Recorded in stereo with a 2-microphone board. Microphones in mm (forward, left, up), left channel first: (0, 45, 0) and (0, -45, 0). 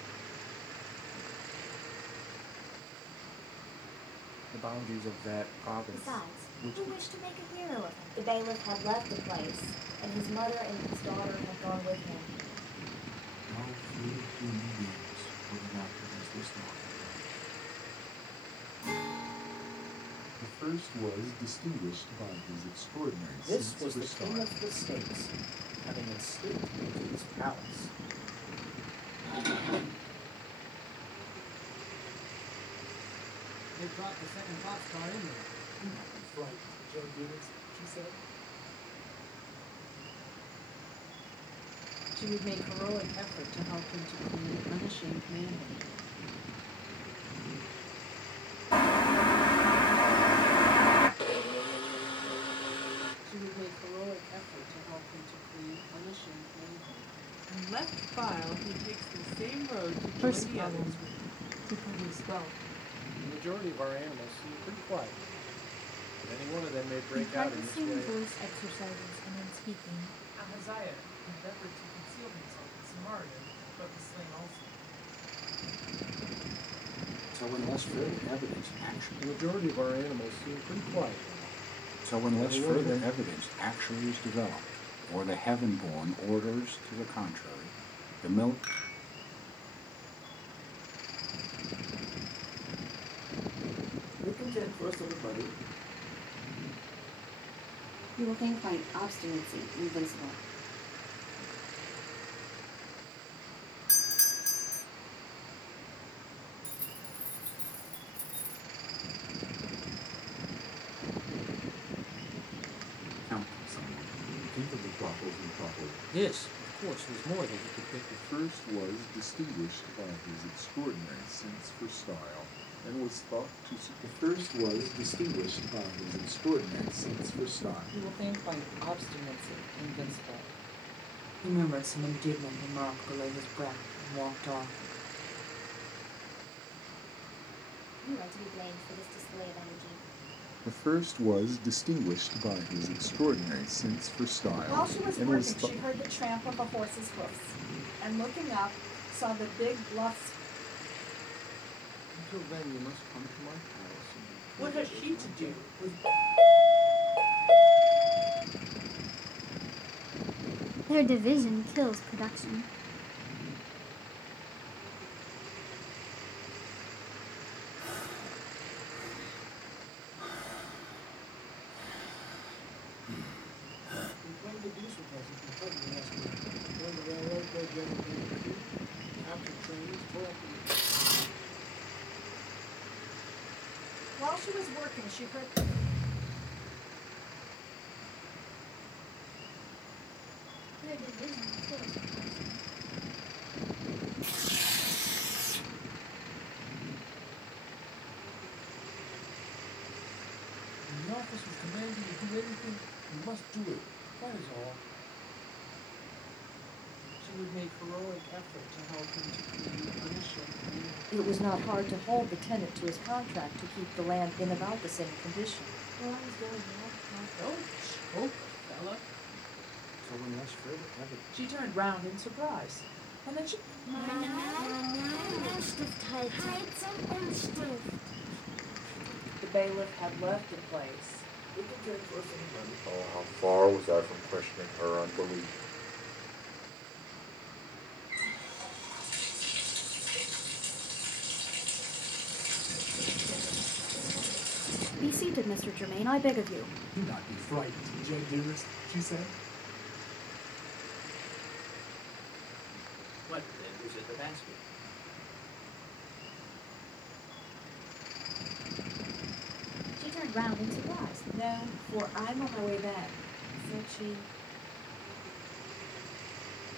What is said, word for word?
The boundaries of that province. Besides, who wished to make a hero of him? The bailiff had left the place, and his mother and his daughter had gone with him. How few human beings would have acted as this monarch? The first was distinguished by his extraordinary This was the king of the states, having escaped into his palace. They dropped the second boxcar in there. You might be frightened, Jane Giddens, she said. She would make heroic effort to help him to create unashamed manhood. She would make heroic effort to help him to create unashamed manhood. And left file, he takes the same road to join the others. To produce wealth. The majority of our animals seem pretty quiet. But any one of them may break out in this way. Voice exercises and then speaking. Ahaziah endeavored to conceal himself in Samaria, but was slain also. So when less further evidence actually... The majority of our animals seem pretty quiet. So when less further evidence actually is developed, or the heaven-born orders to the contrary, the milk... Be content for us, everybody. You will think my obstinacy invincible. Count someone. Think of the prophets and prophets. Yes, of course, there's more than you could think. The first was distinguished by his extraordinary sense for style, and was thought to... The first was distinguished by his extraordinary sense for style. You will think by obstinacy invincible. He murmured some indignant remark below his breath and walked off. You are to be blamed for this display of energy. The first was distinguished by his extraordinary sense for style. While she was working, was she heard the tramp of a horse's hoofs, and looking up, saw the big bluff. Until then, you must come to my palace. What has she to do with... Their division kills production. When the diesel prices were cutting last week, when the railroad go general crew, after trains, tore up the... While she was working, she heard... Their division kills production. When the office was commanding you to do anything, you must do it. That is all. She would make heroic effort to help him to create unashamed. It was not hard to hold the tenant to his contract to keep the land in about the same condition. Well, I was going to Don't choke, fella. So when less further evidence. She turned round in surprise. And then she... The bailiff had left the place. Oh, how far was I from questioning her unbelief? Be seated, Mister Germain, I beg of you. Do not be frightened, Jane dearest, she said. What then was in the basket? She turned round in surprise. No, for I'm on my way back, said she.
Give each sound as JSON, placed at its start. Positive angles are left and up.
{"t": 4.5, "sound": "a man speaking", "side_deg": -30, "distance_m": 0.6}
{"t": 5.9, "sound": "a woman speaking", "side_deg": 35, "distance_m": 1.2}
{"t": 8.2, "sound": "a woman speaking", "side_deg": -65, "distance_m": 1.7}
{"t": 13.5, "sound": "a man speaking", "side_deg": -15, "distance_m": 3.0}
{"t": 18.8, "sound": "a guitar", "side_deg": -25, "distance_m": 2.5}
{"t": 20.4, "sound": "a man speaking", "side_deg": -60, "distance_m": 1.9}
{"t": 23.4, "sound": "a man speaking", "side_deg": -50, "distance_m": 2.0}
{"t": 29.2, "sound": "a drawer", "side_deg": -50, "distance_m": 1.1}
{"t": 33.8, "sound": "a man speaking", "side_deg": -35, "distance_m": 3.5}
{"t": 35.8, "sound": "a man speaking", "side_deg": -30, "distance_m": 2.5}
{"t": 42.1, "sound": "a woman speaking", "side_deg": 15, "distance_m": 0.9}
{"t": 48.7, "sound": "a bird", "side_deg": 65, "distance_m": 0.8}
{"t": 51.2, "sound": "a blender", "side_deg": 70, "distance_m": 0.6}
{"t": 53.2, "sound": "a woman speaking", "side_deg": -50, "distance_m": 1.2}
{"t": 57.5, "sound": "a woman speaking", "side_deg": 5, "distance_m": 0.9}
{"t": 60.2, "sound": "a woman speaking", "side_deg": -35, "distance_m": 0.7}
{"t": 63.2, "sound": "a man speaking", "side_deg": -15, "distance_m": 0.8}
{"t": 67.2, "sound": "a woman speaking", "side_deg": 15, "distance_m": 0.6}
{"t": 70.4, "sound": "a woman speaking", "side_deg": -35, "distance_m": 3.0}
{"t": 77.3, "sound": "a man speaking", "side_deg": 45, "distance_m": 0.9}
{"t": 79.2, "sound": "a man speaking", "side_deg": 25, "distance_m": 0.8}
{"t": 82.0, "sound": "a man speaking", "side_deg": 25, "distance_m": 0.5}
{"t": 88.6, "sound": "a rattle", "side_deg": -30, "distance_m": 0.8}
{"t": 94.2, "sound": "a man speaking", "side_deg": 10, "distance_m": 1.4}
{"t": 98.2, "sound": "a woman speaking", "side_deg": -45, "distance_m": 1.7}
{"t": 103.9, "sound": "a doorbell", "side_deg": 35, "distance_m": 1.1}
{"t": 106.6, "sound": "keys jangling", "side_deg": -45, "distance_m": 2.5}
{"t": 113.2, "sound": "a man speaking", "side_deg": -15, "distance_m": 2.5}
{"t": 116.1, "sound": "a man speaking", "side_deg": 0, "distance_m": 0.6}
{"t": 118.1, "sound": "a man speaking", "side_deg": 35, "distance_m": 0.9}
{"t": 124.0, "sound": "a man speaking", "side_deg": -60, "distance_m": 1.5}
{"t": 127.9, "sound": "a woman speaking", "side_deg": -65, "distance_m": 1.2}
{"t": 131.4, "sound": "a woman speaking", "side_deg": -25, "distance_m": 1.4}
{"t": 138.0, "sound": "a woman speaking", "side_deg": 35, "distance_m": 1.2}
{"t": 140.7, "sound": "a man speaking", "side_deg": -35, "distance_m": 0.5}
{"t": 144.7, "sound": "a woman speaking", "side_deg": -60, "distance_m": 1.7}
{"t": 152.1, "sound": "a man speaking", "side_deg": 25, "distance_m": 0.8}
{"t": 154.6, "sound": "a woman speaking", "side_deg": -20, "distance_m": 2.5}
{"t": 156.0, "sound": "a chime", "side_deg": -65, "distance_m": 0.8}
{"t": 160.9, "sound": "a woman speaking", "side_deg": -25, "distance_m": 0.5}
{"t": 167.8, "sound": "a gasp", "side_deg": 10, "distance_m": 2.5}
{"t": 174.2, "sound": "a man speaking", "side_deg": -5, "distance_m": 2.5}
{"t": 180.7, "sound": "tearing paper", "side_deg": -25, "distance_m": 2.5}
{"t": 184.2, "sound": "a woman speaking", "side_deg": -5, "distance_m": 1.3}
{"t": 185.6, "sound": "a thud", "side_deg": -40, "distance_m": 3.0}
{"t": 190.8, "sound": "a woman speaking", "side_deg": -30, "distance_m": 2.5}
{"t": 194.2, "sound": "tearing paper", "side_deg": -35, "distance_m": 1.8}
{"t": 200.9, "sound": "a man speaking", "side_deg": 50, "distance_m": 1.2}
{"t": 207.2, "sound": "a woman speaking", "side_deg": 15, "distance_m": 2.0}
{"t": 211.1, "sound": "a woman speaking", "side_deg": -5, "distance_m": 0.8}
{"t": 216.0, "sound": "a woman speaking", "side_deg": -30, "distance_m": 1.1}
{"t": 217.4, "sound": "a woman speaking", "side_deg": -40, "distance_m": 2.5}
{"t": 220.0, "sound": "a man speaking", "side_deg": 5, "distance_m": 2.0}
{"t": 221.3, "sound": "a woman speaking", "side_deg": -45, "distance_m": 1.9}
{"t": 223.7, "sound": "a cupboard door", "side_deg": -20, "distance_m": 0.7}
{"t": 229.4, "sound": "a woman speaking", "side_deg": -55, "distance_m": 1.3}
{"t": 231.6, "sound": "a man speaking", "side_deg": -5, "distance_m": 2.5}
{"t": 232.8, "sound": "a man speaking", "side_deg": -65, "distance_m": 1.6}
{"t": 238.1, "sound": "a running tap", "side_deg": -80, "distance_m": 1.5}
{"t": 245.0, "sound": "a woman speaking", "side_deg": 20, "distance_m": 0.5}
{"t": 246.9, "sound": "a man speaking", "side_deg": 40, "distance_m": 1.3}
{"t": 253.3, "sound": "a man speaking", "side_deg": 30, "distance_m": 1.5}
{"t": 260.0, "sound": "a woman speaking", "side_deg": 30, "distance_m": 1.4}
{"t": 261.3, "sound": "a woman speaking", "side_deg": 15, "distance_m": 2.0}